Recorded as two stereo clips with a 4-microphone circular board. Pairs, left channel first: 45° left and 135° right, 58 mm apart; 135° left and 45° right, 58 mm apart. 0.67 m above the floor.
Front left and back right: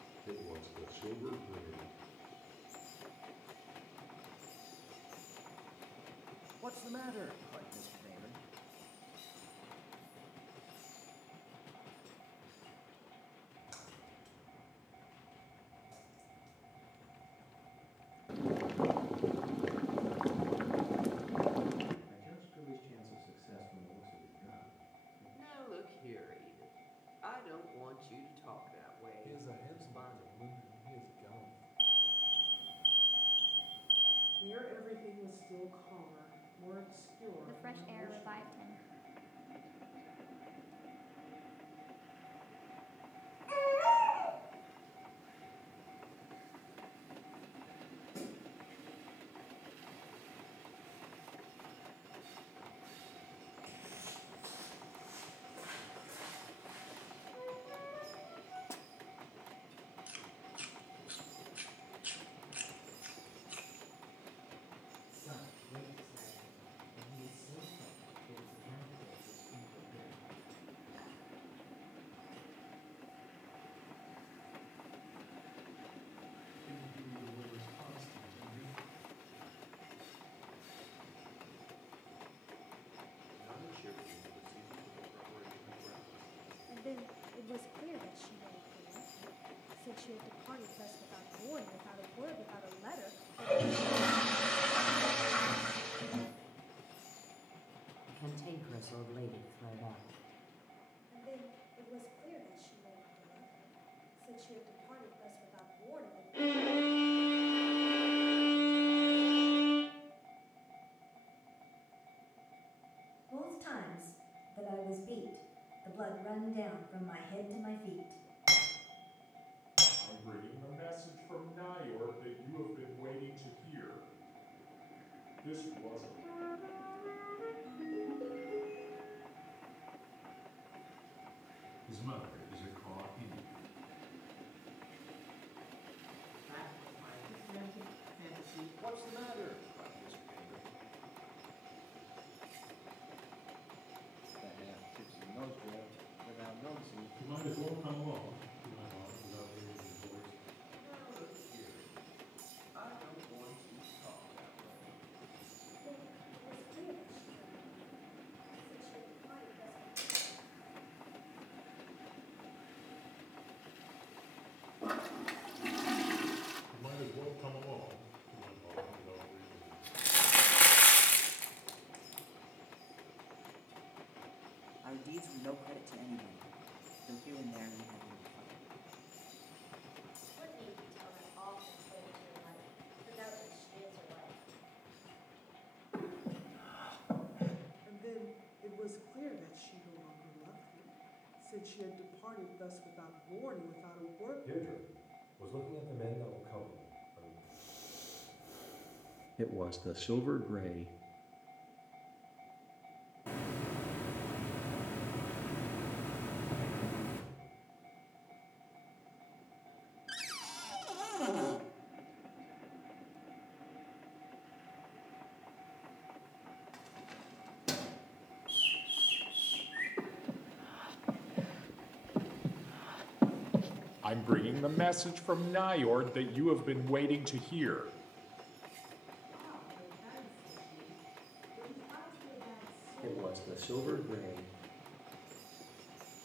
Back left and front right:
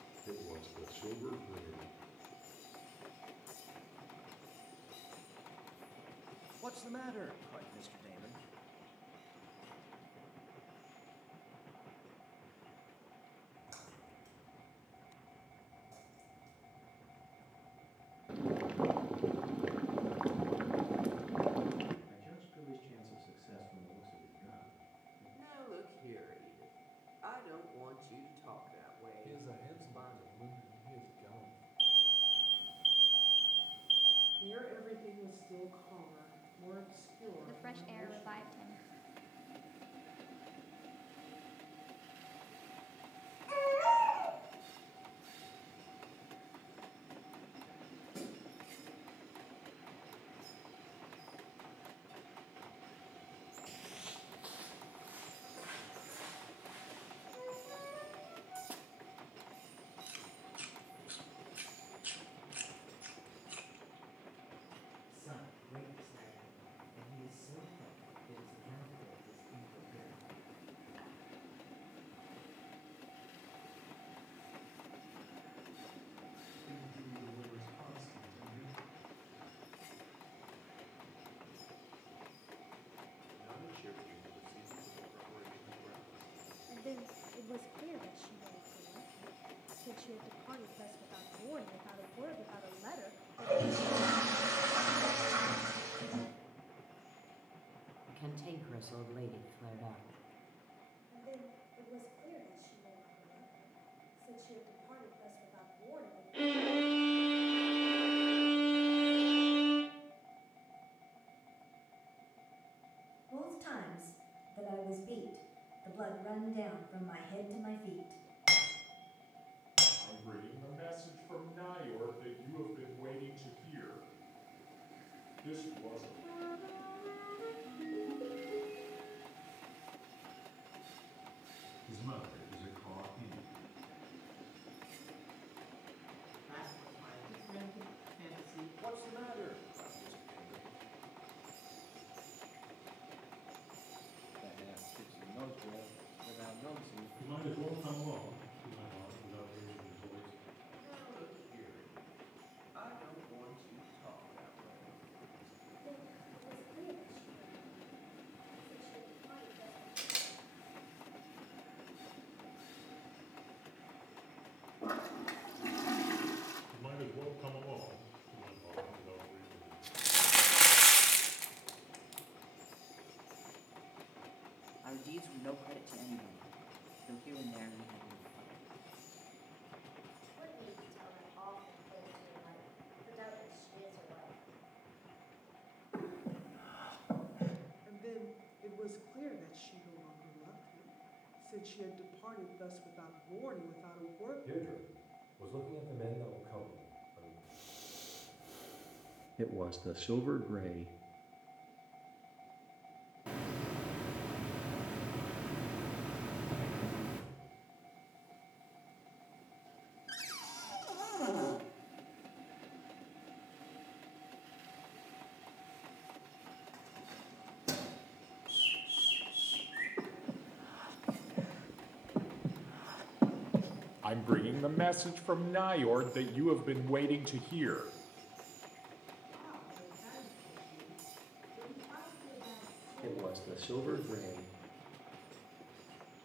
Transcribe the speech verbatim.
It wants the silver green. What's the matter? Cried Mister Damon. I judged Billy's chance of success from the looks of his gun. Now look here, Edith. I don't want you to talk that way. He is a handsome gentleman, and he is a gallant. There everything was still calmer, more obscure. The fresh air revived him. And then it was clear that she had agreed, since she had departed thus without warning, without a word, without a letter. A cantankerous old lady flared up. And then it was clear that she had agreed, since she had departed thus without warning. Both times that I was beat, the blood ran down from my head to my feet. I'm bringing a message from Niort that you have been waiting to hear. This wasn't. His mother is a coffee. That's my romantic fantasy. What's the matter? Nose job without noticing. You might as well come along to my house without hearing his voice. Now look here. I don't want you to talk that way. Then it was clear that she had since she had defied that. You might as well come along to my house without hearing his voice. Our deeds were no credit to anyone, though here and there we had a little fun. What need to tell that awful story to your life, without that she is your wife? And then it was clear that she no longer loved him, since she had departed thus without warning, without a word. Deirdre was looking at the men that were coming. It was the silver gray. I'm bringing the message from Niort that you have been waiting to hear. It was the silver gray.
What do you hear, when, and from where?
0.2 s a man speaking: 165° right, 1.3 m
6.6 s a man speaking: 130° right, 0.9 m
13.5 s a splash: 55° right, 3.5 m
18.3 s boiling: 35° right, 0.5 m
22.1 s a man speaking: 45° left, 6.5 m
25.4 s a woman speaking: 20° right, 1.5 m
29.2 s a man speaking: 5° left, 1.7 m
31.8 s an alarm: 45° left, 1.7 m
34.4 s a woman speaking: 100° right, 1.5 m
37.5 s a woman speaking: 155° right, 0.7 m
43.5 s a baby crying: 90° left, 3.5 m
48.1 s a snare drum: 50° left, 6.5 m
53.7 s footsteps: 140° right, 0.9 m; by 57.2 s 95° right, 5 m
57.3 s a flute: 35° left, 6 m
58.7 s a snare drum: 15° left, 0.7 m
60.1 s chewing: 90° right, 1.0 m
65.1 s a man speaking: 35° left, 2.5 m
71.0 s tapping: 135° right, 2 m
76.7 s a man speaking: 35° right, 4 m
78.8 s a drawer: 150° left, 0.6 m
83.3 s a man speaking: 95° right, 1.8 m
86.7 s a woman speaking: 20° right, 0.8 m
93.4 s a toilet flushing: 30° right, 1.6 m
98.1 s a woman speaking: 15° left, 1.4 m
101.1 s a woman speaking: 50° right, 3 m
106.3 s a violin: 55° left, 6.5 m
113.3 s a woman speaking: 90° left, 3 m
118.5 s hammering: 130° right, 1.9 m
120.0 s a man speaking: 55° left, 4 m
126.2 s a flute: 110° left, 0.7 m
127.6 s a ringtone: 70° right, 6.5 m
131.9 s a man speaking: 60° right, 6 m
136.5 s a man speaking: 110° right, 7 m
138.8 s a man speaking: 85° right, 1.8 m
144.4 s a man speaking: 90° left, 1.3 m
147.2 s a man speaking: 90° right, 6 m
150.8 s a woman speaking: 105° right, 3.5 m
155.7 s a woman speaking: 100° right, 7 m
160.0 s a camera shutter: 115° right, 1.8 m
164.8 s a toilet flushing: 130° left, 0.9 m
166.7 s a man speaking: 20° left, 2 m
168.8 s crumpling: 55° left, 1.1 m
174.8 s a man speaking: 165° right, 1.0 m
180.4 s a woman speaking: 30° right, 3.5 m
185.9 s breathing: 90° left, 1.4 m
187.9 s a woman speaking: 65° left, 1.4 m
194.4 s a man speaking: 5° left, 3 m
197.4 s breathing: 50° left, 1.4 m
199.4 s a man speaking: 25° right, 0.5 m
203.3 s a hiss: 15° left, 1.4 m
210.1 s a cupboard door: 140° left, 0.8 m
216.7 s keys jangling: 55° right, 1.1 m
218.5 s a bird: 10° right, 3 m
220.0 s breathing: 75° right, 0.6 m
224.0 s a man speaking: 70° right, 0.7 m
229.3 s a woman speaking: 110° right, 6 m
233.0 s a man speaking: 105° right, 1.5 m